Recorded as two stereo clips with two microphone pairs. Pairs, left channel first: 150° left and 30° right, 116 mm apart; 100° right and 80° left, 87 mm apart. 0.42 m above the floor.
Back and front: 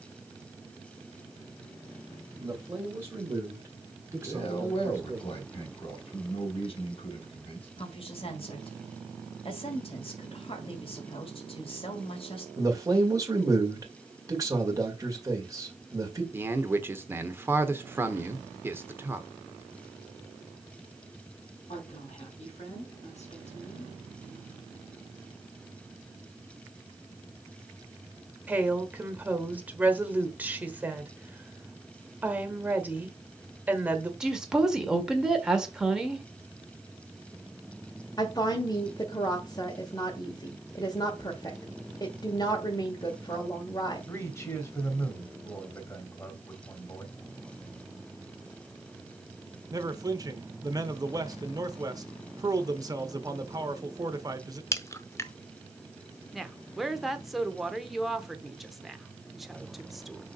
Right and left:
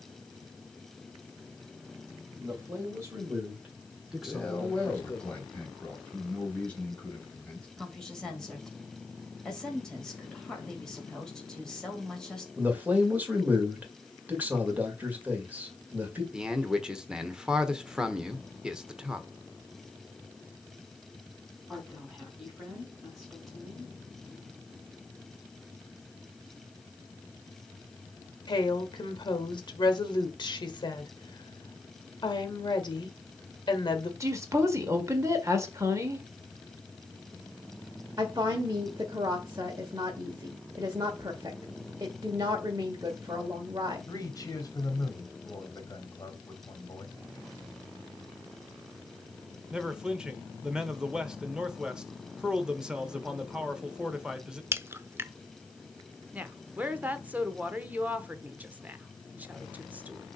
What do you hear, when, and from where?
2.4 s a man speaking: 40° left, 2.5 m; by 5.2 s 90° right, 1.3 m
4.2 s a man speaking: 175° right, 2.5 m
7.8 s a woman speaking: straight behind, 1.9 m
12.6 s a man speaking: 20° left, 1.9 m
16.3 s a man speaking: 15° left, 0.9 m
21.7 s a woman speaking: 170° left, 3.5 m
28.5 s a woman speaking: 100° right, 1.1 m
34.2 s a woman speaking: 55° left, 1.5 m
38.2 s a woman speaking: 115° left, 1.3 m
44.1 s a man speaking: 145° right, 1.8 m
49.7 s a man speaking: 5° left, 0.9 m
54.7 s a crack: 110° left, 0.5 m
56.3 s a woman speaking: 55° left, 0.8 m